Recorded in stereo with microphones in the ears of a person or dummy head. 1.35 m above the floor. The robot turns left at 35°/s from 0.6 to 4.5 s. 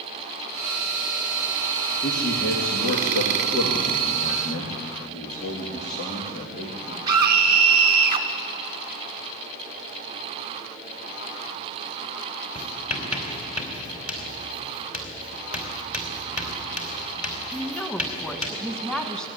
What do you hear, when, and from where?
2.0 s a man speaking: 125° left, 3 m; by 7.0 s 40° left, 3 m
7.1 s a scream: 25° right (ahead or behind), 0.5 m
12.6 s writing: 35° left (ahead or behind), 3 m
17.5 s a woman speaking: 5° left (ahead or behind), 1.5 m